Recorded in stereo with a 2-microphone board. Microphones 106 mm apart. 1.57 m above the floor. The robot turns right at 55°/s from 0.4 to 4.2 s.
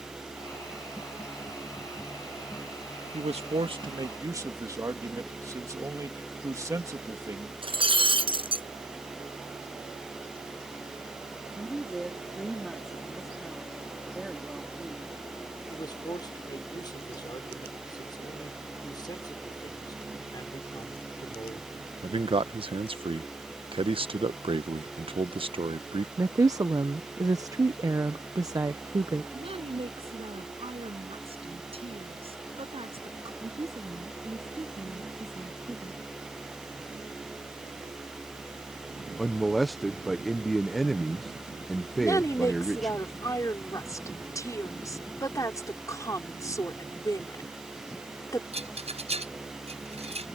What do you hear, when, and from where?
3.1 s a man speaking: 90° right; by 7.5 s 30° right
7.6 s breaking glass: 55° right (ahead or behind)
11.6 s a woman speaking: centre (ahead or behind)
15.7 s a man speaking: 40° left (ahead or behind)
22.0 s a man speaking: 60° right (ahead or behind)
26.2 s a woman speaking: 35° right (ahead or behind)
29.3 s a woman speaking: 65° right (ahead or behind)
33.4 s a woman speaking: 25° right (ahead or behind)
39.2 s a man speaking: centre (ahead or behind)
42.0 s a woman speaking: 30° left (ahead or behind)
48.5 s a rattle: 90° right